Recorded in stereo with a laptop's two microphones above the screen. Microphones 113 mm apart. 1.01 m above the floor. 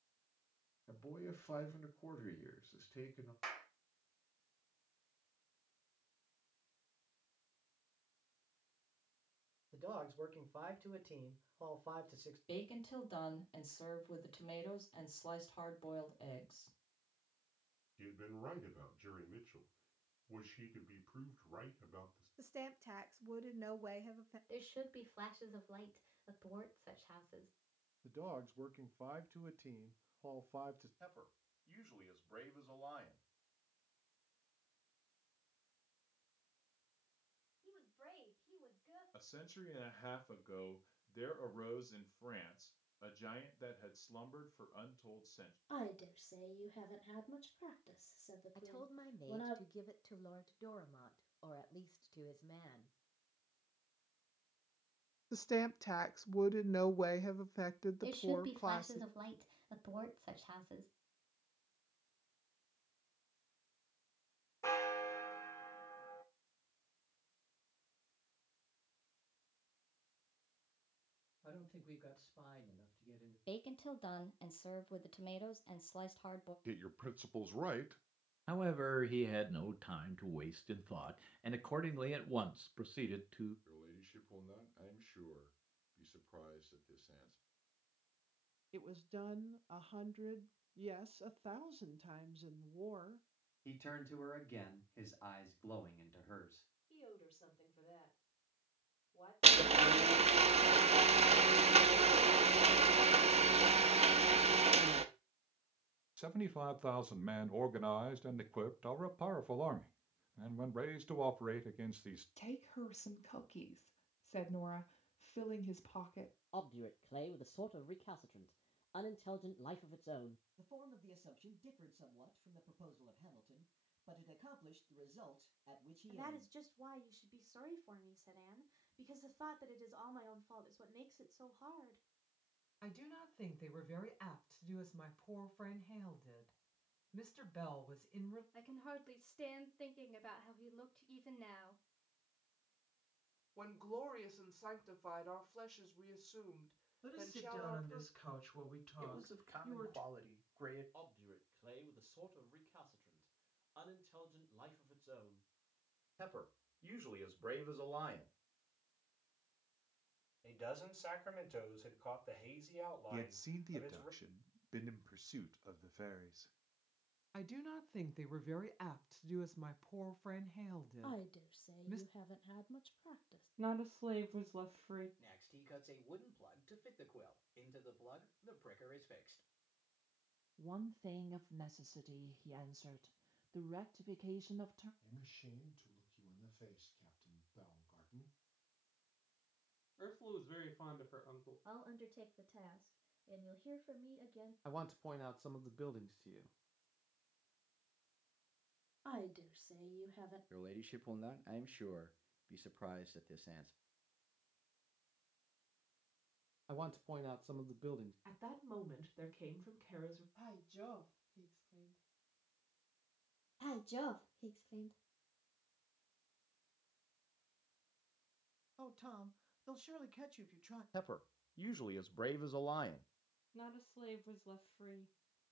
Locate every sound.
0.9 s a man speaking: 25° left (ahead or behind), 1.6 m
3.4 s a clap: centre (ahead or behind), 4 m
9.7 s a man speaking: 20° right (ahead or behind), 4 m
12.5 s a woman speaking: 55° left (ahead or behind), 2.5 m
18.0 s a man speaking: 10° right (ahead or behind), 5.5 m
22.4 s a woman speaking: 25° right (ahead or behind), 1.0 m
24.5 s a woman speaking: 20° right (ahead or behind), 4 m
28.0 s a man speaking: 25° right (ahead or behind), 1.2 m
31.0 s a man speaking: 5° right (ahead or behind), 6.5 m
37.6 s a woman speaking: 5° left (ahead or behind), 4 m
39.1 s a man speaking: 30° left (ahead or behind), 1.2 m
45.7 s a woman speaking: 80° left, 2.5 m
48.5 s a woman speaking: 35° left (ahead or behind), 1.1 m
55.3 s a woman speaking: 30° left (ahead or behind), 0.6 m
58.0 s a woman speaking: 50° right (ahead or behind), 1.9 m
64.6 s a bell: 25° left (ahead or behind), 0.8 m
71.4 s a man speaking: 10° left (ahead or behind), 5 m
73.5 s a woman speaking: 55° left (ahead or behind), 1.0 m
76.7 s a man speaking: 15° right (ahead or behind), 0.6 m
78.5 s a man speaking: 10° right (ahead or behind), 0.7 m
83.7 s a man speaking: 10° right (ahead or behind), 3 m
88.7 s a woman speaking: 65° right (ahead or behind), 0.6 m
93.7 s a man speaking: 25° left (ahead or behind), 1.9 m
96.9 s a woman speaking: 75° left (ahead or behind), 3 m
99.4 s a blender: 70° right (ahead or behind), 0.8 m
106.2 s a man speaking: 10° right (ahead or behind), 1.2 m
112.4 s a woman speaking: 80° left, 1.4 m
116.5 s a man speaking: 70° left (ahead or behind), 0.5 m
120.6 s a man speaking: 60° right (ahead or behind), 1.3 m
126.1 s a woman speaking: 35° right (ahead or behind), 1.9 m
132.8 s a woman speaking: 5° left (ahead or behind), 4.5 m
138.5 s a woman speaking: 5° left (ahead or behind), 3 m
143.6 s a woman speaking: centre (ahead or behind), 4 m
147.0 s a woman speaking: 5° left (ahead or behind), 7 m
149.0 s a man speaking: 25° right (ahead or behind), 3 m
150.9 s a man speaking: 20° right (ahead or behind), 1.5 m
156.2 s a man speaking: 25° right (ahead or behind), 3.5 m
160.4 s a man speaking: 5° left (ahead or behind), 7 m
163.1 s a man speaking: 35° right (ahead or behind), 1.1 m
167.3 s a woman speaking: centre (ahead or behind), 0.6 m
171.0 s a woman speaking: 50° left (ahead or behind), 0.8 m
173.6 s a woman speaking: 60° right (ahead or behind), 1.0 m
175.2 s a man speaking: 20° left (ahead or behind), 4 m
180.6 s a woman speaking: 35° right (ahead or behind), 0.6 m
185.0 s a man speaking: 55° left (ahead or behind), 3 m
190.0 s a man speaking: 40° left (ahead or behind), 1.7 m
191.7 s a woman speaking: 20° right (ahead or behind), 1.1 m
194.7 s a man speaking: centre (ahead or behind), 0.8 m
199.1 s a woman speaking: 15° right (ahead or behind), 2.5 m
200.5 s a man speaking: 15° right (ahead or behind), 0.6 m
206.7 s a man speaking: 60° right (ahead or behind), 0.5 m
208.2 s a woman speaking: 20° right (ahead or behind), 1.8 m
210.3 s a woman speaking: 10° left (ahead or behind), 5 m
213.6 s a woman speaking: 60° left (ahead or behind), 1.8 m
218.8 s a man speaking: 10° right (ahead or behind), 1.6 m
220.9 s a man speaking: 40° left (ahead or behind), 0.5 m
223.5 s a woman speaking: 55° left (ahead or behind), 1.4 m